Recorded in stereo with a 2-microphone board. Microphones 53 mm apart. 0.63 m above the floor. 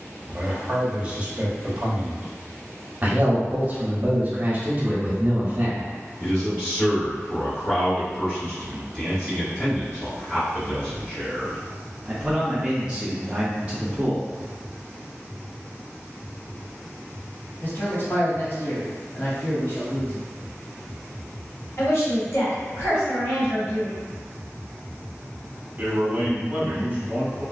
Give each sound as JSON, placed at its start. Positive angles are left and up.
{"t": 0.3, "sound": "a man speaking", "side_deg": -20, "distance_m": 0.9}
{"t": 3.0, "sound": "a man speaking", "side_deg": -30, "distance_m": 0.9}
{"t": 6.2, "sound": "a man speaking", "side_deg": 15, "distance_m": 1.8}
{"t": 12.1, "sound": "a man speaking", "side_deg": -20, "distance_m": 0.7}
{"t": 17.6, "sound": "a man speaking", "side_deg": 45, "distance_m": 1.1}
{"t": 21.8, "sound": "a woman speaking", "side_deg": 55, "distance_m": 1.9}
{"t": 25.8, "sound": "a man speaking", "side_deg": -30, "distance_m": 1.2}